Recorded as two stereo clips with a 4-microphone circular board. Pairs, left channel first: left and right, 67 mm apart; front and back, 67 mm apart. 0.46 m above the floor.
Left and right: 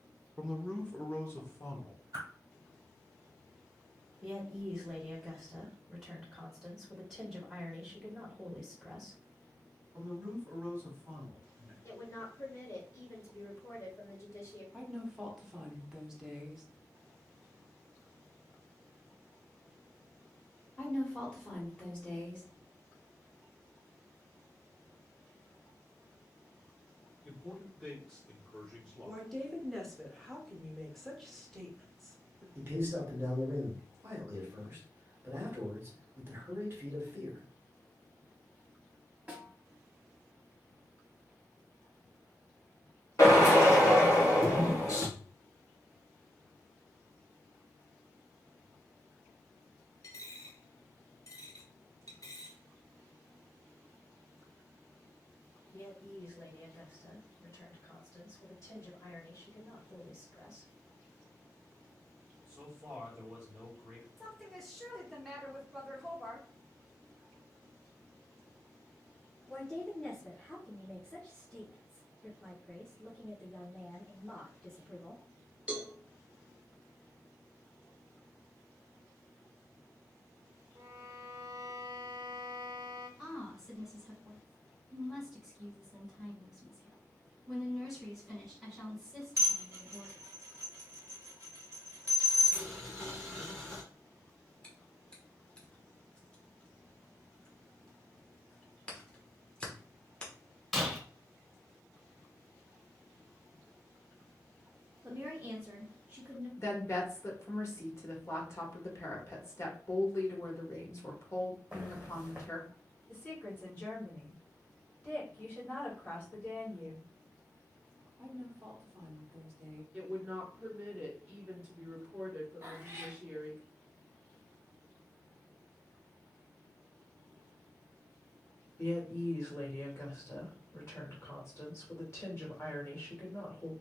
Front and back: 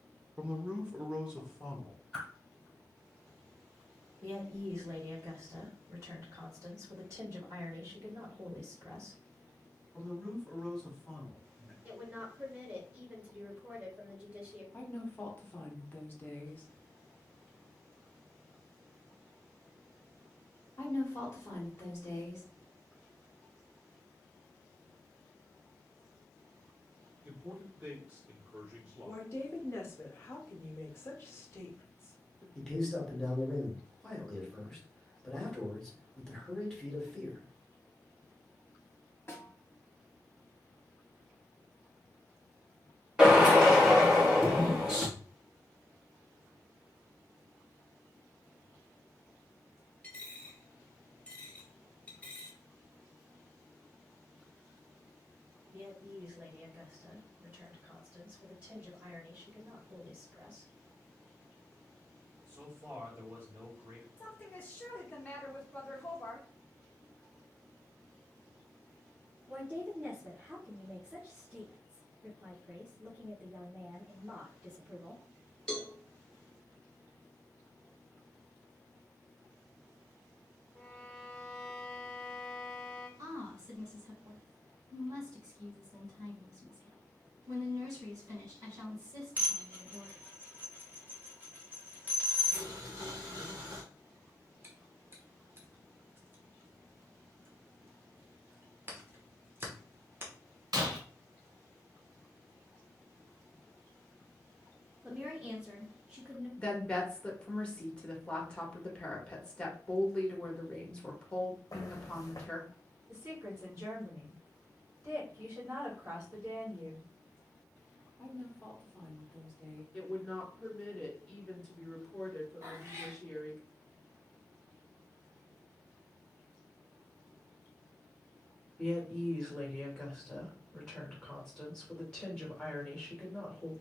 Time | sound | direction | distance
0.4 | a man speaking | 160° right | 0.7 m
2.1 | a whoosh | 90° right | 1.3 m
4.2 | a woman speaking | straight behind | 1.8 m
9.9 | a man speaking | 75° right | 1.6 m
11.8 | a woman speaking | 115° left | 1.1 m
14.7 | a woman speaking | 15° right | 0.8 m
20.8 | a woman speaking | 15° left | 1.4 m
27.2 | a man speaking | 155° left | 1.0 m
29.0 | a woman speaking | 5° left | 1.0 m
32.5 | a man speaking | 80° right | 1.3 m
39.3 | a snare drum | 30° right | 1.2 m
43.2 | a drill | 105° left | 1.6 m
50.0 | a dropped coin | 65° left | 1.1 m
55.7 | a woman speaking | 115° left | 2.5 m
62.5 | a man speaking | 165° right | 1.5 m
64.2 | a woman speaking | 5° left | 1.1 m
69.5 | a woman speaking | 150° left | 1.0 m
75.7 | a cowbell | 60° right | 0.8 m
80.8 | a violin | 85° right | 0.7 m
83.2 | a woman speaking | straight behind | 2 m
89.4 | dishes clattering | 120° right | 1.2 m
92.5 | boiling | 170° left | 2 m
94.6 | chewing | 150° left | 0.9 m
100.7 | breaking glass | 175° left | 2 m
105.0 | a woman speaking | 120° right | 0.7 m
106.6 | a woman speaking | 70° left | 1.0 m
111.7 | footsteps | 15° right | 0.9 m
113.1 | a woman speaking | 145° left | 2.0 m
118.2 | a woman speaking | 100° right | 1.2 m
119.9 | a woman speaking | 65° right | 0.9 m
122.6 | a cat meowing | 145° right | 0.9 m
128.8 | a woman speaking | 75° left | 1.4 m